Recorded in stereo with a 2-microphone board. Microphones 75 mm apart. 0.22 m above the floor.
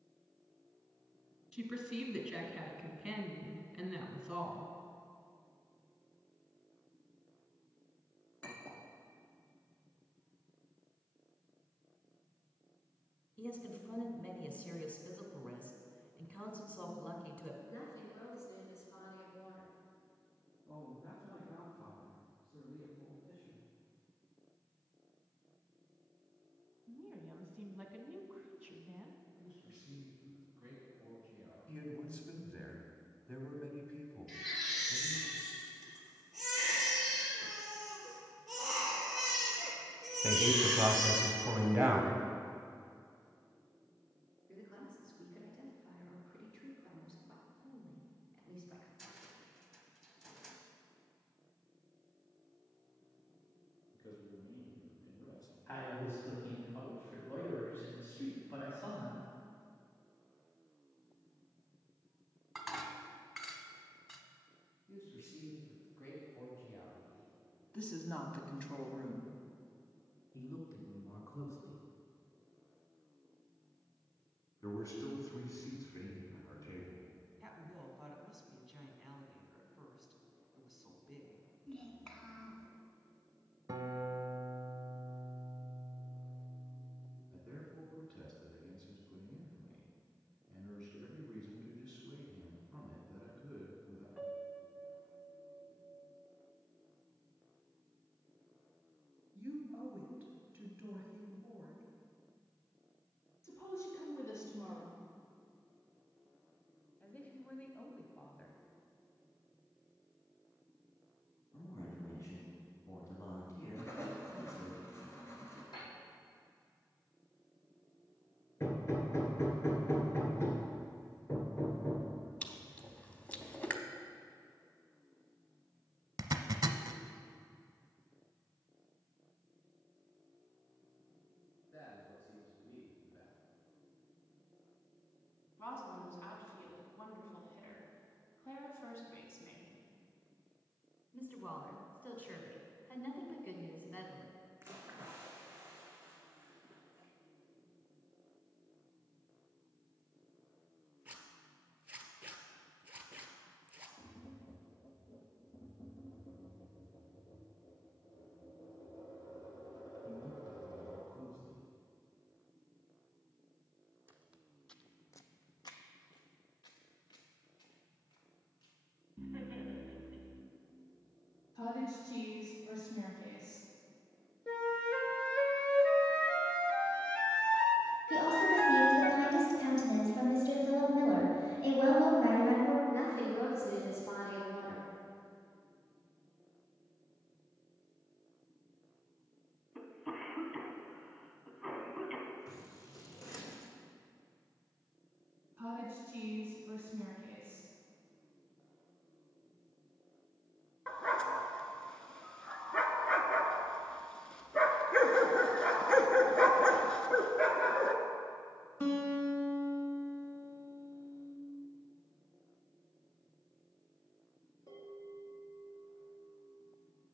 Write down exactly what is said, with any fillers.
She perceived that Jack had a companion, and that was all. He has confronted many a serious physical risk and counts himself lucky to have left you noticed in this body of water. Oh, that's my godfather, Sir Leopold Fisher. Miriam seemed like a new creature then. He was received with great cordiality. He had once been there. There were many people. They hate the process of cooling down. Through the glasses, we could identify our pretty tree climbers quite plainly, at least by... Because we remain here and rest. I was looking out for loiterers in the street, but I saw none. He was received with great cordiality. This is not the control room. He looked at me more closely. There were still three seats vacant at our table. Captain Bill thought it must be a giant alligator at first. It was so big. I therefore protested against his putting in for me, and urged every reason to dissuade him from it that I could without... You owe it to Dorothy Ward. Suppose you come with us tomorrow. As if he were the only father. For more information, or to volunteer, please visit... That is what seems to be the battle. Rosalind was outfield, wonderful hitter. Clara first base, maybe. Mister Waller, still chirping, had nothing but good news of Evelyn. He looked at me more closely. Cottage cheese or smearcase. He also received the kindest countenance from Mister Philip Miller, a well-known writer on horror. Left you noticed in this body of water. Cottage cheese or smearcase.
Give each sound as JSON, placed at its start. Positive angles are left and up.
{"t": 1.5, "sound": "a woman speaking", "side_deg": 0, "distance_m": 1.5}
{"t": 8.4, "sound": "a clink", "side_deg": 20, "distance_m": 1.8}
{"t": 13.4, "sound": "a woman speaking", "side_deg": 20, "distance_m": 1.4}
{"t": 17.6, "sound": "a woman speaking", "side_deg": 40, "distance_m": 3.0}
{"t": 20.7, "sound": "a man speaking", "side_deg": 30, "distance_m": 3.5}
{"t": 26.9, "sound": "a woman speaking", "side_deg": 0, "distance_m": 1.2}
{"t": 29.4, "sound": "a man speaking", "side_deg": -10, "distance_m": 3.0}
{"t": 31.7, "sound": "a man speaking", "side_deg": 20, "distance_m": 1.4}
{"t": 34.3, "sound": "a baby crying", "side_deg": 0, "distance_m": 3.5}
{"t": 40.2, "sound": "a man speaking", "side_deg": -10, "distance_m": 1.0}
{"t": 44.5, "sound": "a woman speaking", "side_deg": 15, "distance_m": 3.0}
{"t": 49.0, "sound": "a cupboard door", "side_deg": 0, "distance_m": 1.5}
{"t": 53.9, "sound": "a man speaking", "side_deg": 60, "distance_m": 2.5}
{"t": 55.7, "sound": "a man speaking", "side_deg": 30, "distance_m": 1.8}
{"t": 62.5, "sound": "dishes clattering", "side_deg": 0, "distance_m": 0.8}
{"t": 64.9, "sound": "a man speaking", "side_deg": 35, "distance_m": 1.8}
{"t": 67.7, "sound": "a woman speaking", "side_deg": 20, "distance_m": 1.1}
{"t": 70.3, "sound": "a man speaking", "side_deg": 45, "distance_m": 2.0}
{"t": 74.6, "sound": "a man speaking", "side_deg": 50, "distance_m": 2.0}
{"t": 77.4, "sound": "a woman speaking", "side_deg": -5, "distance_m": 1.7}
{"t": 81.7, "sound": "a child speaking", "side_deg": 10, "distance_m": 1.6}
{"t": 83.7, "sound": "a guitar", "side_deg": -50, "distance_m": 0.6}
{"t": 87.3, "sound": "a man speaking", "side_deg": 10, "distance_m": 1.8}
{"t": 94.2, "sound": "a piano", "side_deg": -5, "distance_m": 0.7}
{"t": 99.3, "sound": "a woman speaking", "side_deg": -20, "distance_m": 2.5}
{"t": 103.4, "sound": "a woman speaking", "side_deg": 35, "distance_m": 3.0}
{"t": 107.0, "sound": "a woman speaking", "side_deg": 20, "distance_m": 1.0}
{"t": 111.5, "sound": "a man speaking", "side_deg": 45, "distance_m": 1.9}
{"t": 113.8, "sound": "writing", "side_deg": 35, "distance_m": 2.0}
{"t": 115.7, "sound": "a piano", "side_deg": 80, "distance_m": 3.5}
{"t": 118.6, "sound": "hammering", "side_deg": 40, "distance_m": 1.6}
{"t": 122.4, "sound": "chewing", "side_deg": 20, "distance_m": 0.7}
{"t": 126.2, "sound": "a zipper", "side_deg": -60, "distance_m": 0.6}
{"t": 131.7, "sound": "a man speaking", "side_deg": 25, "distance_m": 2.0}
{"t": 135.6, "sound": "a woman speaking", "side_deg": 30, "distance_m": 2.0}
{"t": 141.1, "sound": "a woman speaking", "side_deg": 25, "distance_m": 1.6}
{"t": 144.6, "sound": "a splash", "side_deg": -30, "distance_m": 3.0}
{"t": 151.1, "sound": "a zipper", "side_deg": -25, "distance_m": 1.0}
{"t": 154.0, "sound": "tapping", "side_deg": 45, "distance_m": 2.0}
{"t": 160.1, "sound": "a man speaking", "side_deg": -15, "distance_m": 2.0}
{"t": 164.1, "sound": "footsteps", "side_deg": -30, "distance_m": 0.6}
{"t": 169.2, "sound": "laughter", "side_deg": -25, "distance_m": 1.6}
{"t": 171.6, "sound": "a woman speaking", "side_deg": 70, "distance_m": 3.5}
{"t": 174.5, "sound": "a flute", "side_deg": 15, "distance_m": 0.8}
{"t": 178.1, "sound": "a woman speaking", "side_deg": 60, "distance_m": 3.5}
{"t": 182.8, "sound": "a woman speaking", "side_deg": 40, "distance_m": 1.4}
{"t": 189.8, "sound": "a cough", "side_deg": 10, "distance_m": 1.9}
{"t": 192.5, "sound": "scissors", "side_deg": 50, "distance_m": 2.5}
{"t": 195.6, "sound": "a woman speaking", "side_deg": -25, "distance_m": 2.5}
{"t": 200.9, "sound": "a dog barking", "side_deg": 10, "distance_m": 0.8}
{"t": 208.8, "sound": "a guitar", "side_deg": 25, "distance_m": 1.6}
{"t": 214.7, "sound": "a bell", "side_deg": 55, "distance_m": 2.5}